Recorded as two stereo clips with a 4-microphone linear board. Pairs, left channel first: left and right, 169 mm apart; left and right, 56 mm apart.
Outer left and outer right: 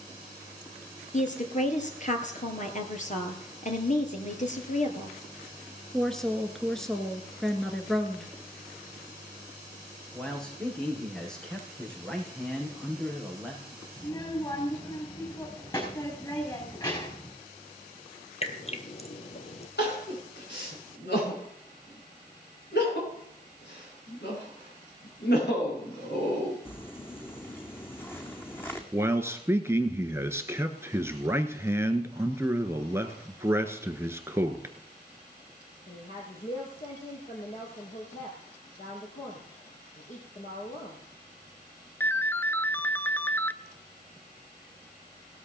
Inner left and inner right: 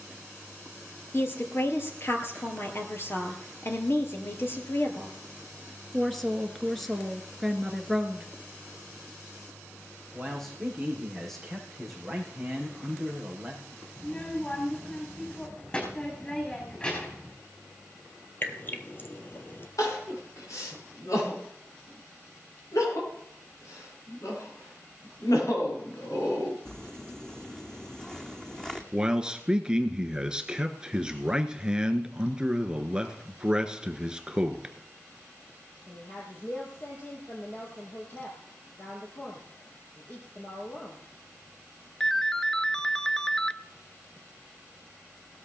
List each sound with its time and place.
1.1 s a woman speaking: 50° left (ahead or behind), 2.5 m
5.9 s a woman speaking: 5° left (ahead or behind), 1.6 m
10.1 s a man speaking: 5° left (ahead or behind), 5 m
14.0 s a child speaking: 25° left (ahead or behind), 5.5 m
18.4 s dripping: 40° left (ahead or behind), 1.4 m
19.8 s crying: 85° left, 7.5 m
26.6 s crumpling: 10° left (ahead or behind), 1.9 m
28.9 s a man speaking: 15° right (ahead or behind), 1.2 m
35.9 s a woman speaking: 45° left (ahead or behind), 4 m
42.0 s a ringtone: 15° left (ahead or behind), 0.6 m